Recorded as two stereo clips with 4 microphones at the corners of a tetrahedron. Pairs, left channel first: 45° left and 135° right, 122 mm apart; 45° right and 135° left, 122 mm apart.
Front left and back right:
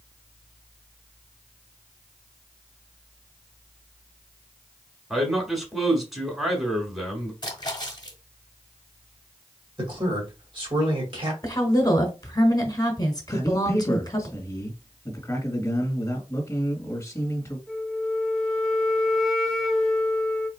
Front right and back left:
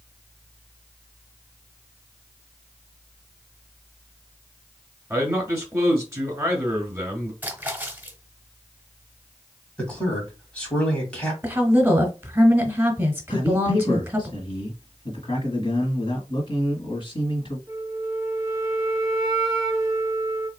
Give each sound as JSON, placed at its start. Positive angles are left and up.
{"t": 5.1, "sound": "a man speaking", "azimuth_deg": 140, "distance_m": 1.5}
{"t": 7.4, "sound": "a splash", "azimuth_deg": 70, "distance_m": 1.0}
{"t": 9.8, "sound": "a man speaking", "azimuth_deg": -120, "distance_m": 2.0}
{"t": 11.4, "sound": "a woman speaking", "azimuth_deg": 75, "distance_m": 1.3}
{"t": 13.3, "sound": "a man speaking", "azimuth_deg": -15, "distance_m": 1.4}
{"t": 17.7, "sound": "a flute", "azimuth_deg": 130, "distance_m": 1.0}